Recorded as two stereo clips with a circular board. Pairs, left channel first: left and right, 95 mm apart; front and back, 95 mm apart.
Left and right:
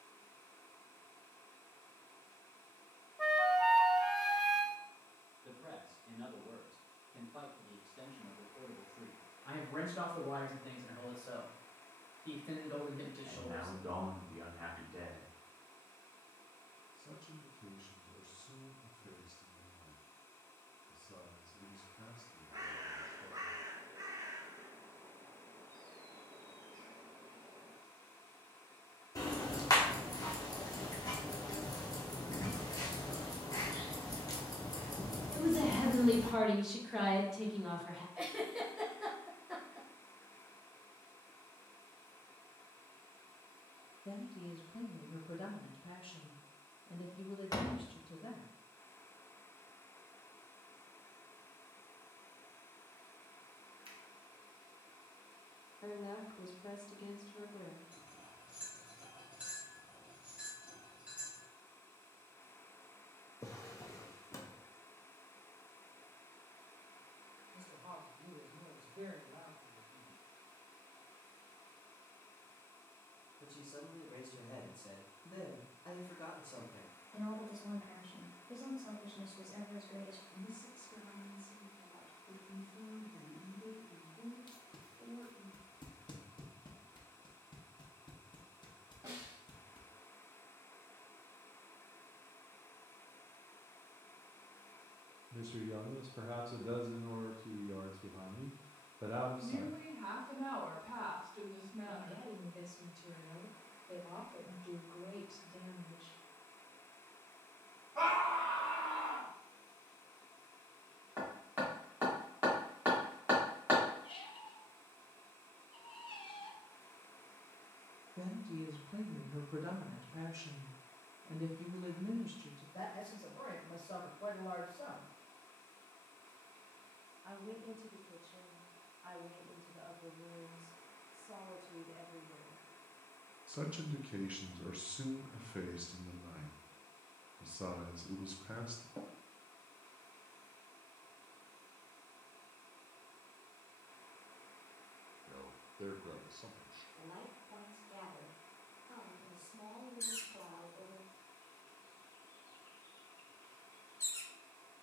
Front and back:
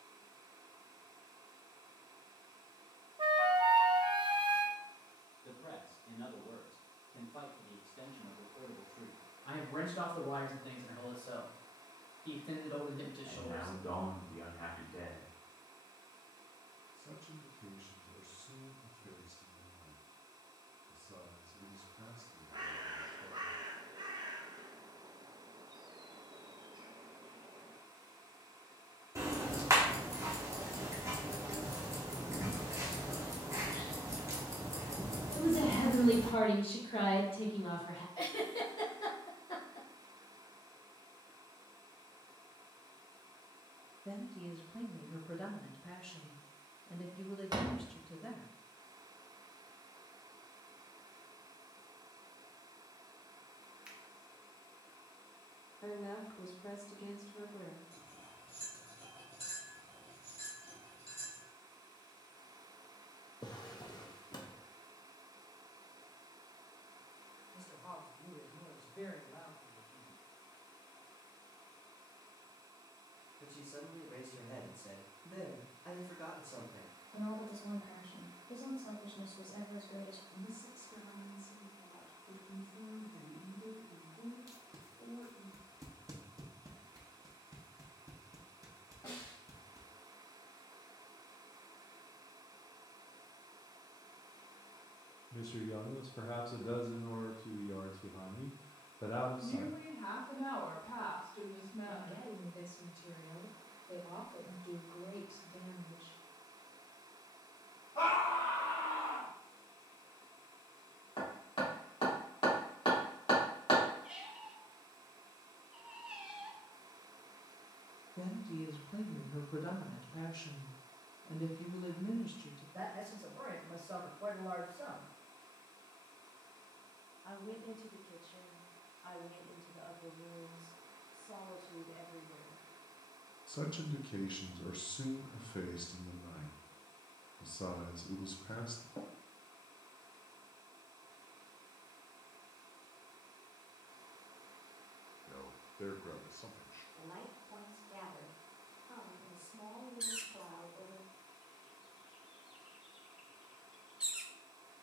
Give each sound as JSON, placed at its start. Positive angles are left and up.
{"t": 3.2, "sound": "a flute", "azimuth_deg": 180, "distance_m": 0.5}
{"t": 5.4, "sound": "a man speaking", "azimuth_deg": -15, "distance_m": 1.8}
{"t": 9.4, "sound": "a man speaking", "azimuth_deg": 30, "distance_m": 1.7}
{"t": 13.2, "sound": "a man speaking", "azimuth_deg": -35, "distance_m": 1.4}
{"t": 17.0, "sound": "a man speaking", "azimuth_deg": 125, "distance_m": 1.5}
{"t": 22.5, "sound": "a bird", "azimuth_deg": -140, "distance_m": 0.5}
{"t": 29.1, "sound": "ticking", "azimuth_deg": 130, "distance_m": 1.1}
{"t": 35.3, "sound": "a woman speaking", "azimuth_deg": -5, "distance_m": 1.4}
{"t": 38.1, "sound": "a giggle", "azimuth_deg": -15, "distance_m": 2.0}
{"t": 44.0, "sound": "a woman speaking", "azimuth_deg": 80, "distance_m": 1.1}
{"t": 47.5, "sound": "a door slam", "azimuth_deg": 140, "distance_m": 0.5}
{"t": 53.9, "sound": "a finger snap", "azimuth_deg": -100, "distance_m": 0.9}
{"t": 55.8, "sound": "a woman speaking", "azimuth_deg": 50, "distance_m": 1.2}
{"t": 57.9, "sound": "cutlery clinking", "azimuth_deg": -15, "distance_m": 1.6}
{"t": 63.4, "sound": "a drawer", "azimuth_deg": 35, "distance_m": 0.6}
{"t": 67.5, "sound": "a woman speaking", "azimuth_deg": -85, "distance_m": 1.4}
{"t": 73.4, "sound": "a man speaking", "azimuth_deg": 50, "distance_m": 1.3}
{"t": 77.1, "sound": "a woman speaking", "azimuth_deg": -15, "distance_m": 1.5}
{"t": 80.3, "sound": "a woman speaking", "azimuth_deg": 15, "distance_m": 2.0}
{"t": 84.5, "sound": "tape being pulled", "azimuth_deg": 125, "distance_m": 0.8}
{"t": 89.0, "sound": "a snare drum", "azimuth_deg": -40, "distance_m": 1.9}
{"t": 95.3, "sound": "a man speaking", "azimuth_deg": -40, "distance_m": 0.5}
{"t": 99.4, "sound": "a woman speaking", "azimuth_deg": 0, "distance_m": 2.5}
{"t": 101.8, "sound": "a woman speaking", "azimuth_deg": 0, "distance_m": 2.5}
{"t": 108.0, "sound": "a scream", "azimuth_deg": 0, "distance_m": 2.5}
{"t": 111.2, "sound": "hammering", "azimuth_deg": -20, "distance_m": 1.8}
{"t": 114.0, "sound": "a squeak", "azimuth_deg": 100, "distance_m": 0.7}
{"t": 118.2, "sound": "a woman speaking", "azimuth_deg": -40, "distance_m": 1.0}
{"t": 122.7, "sound": "a man speaking", "azimuth_deg": 130, "distance_m": 1.2}
{"t": 127.2, "sound": "a woman speaking", "azimuth_deg": -30, "distance_m": 1.0}
{"t": 133.5, "sound": "a man speaking", "azimuth_deg": -15, "distance_m": 0.8}
{"t": 139.0, "sound": "tapping", "azimuth_deg": -25, "distance_m": 1.0}
{"t": 145.3, "sound": "a man speaking", "azimuth_deg": -60, "distance_m": 0.5}
{"t": 146.9, "sound": "a woman speaking", "azimuth_deg": -115, "distance_m": 1.6}
{"t": 150.0, "sound": "a bird", "azimuth_deg": 110, "distance_m": 0.5}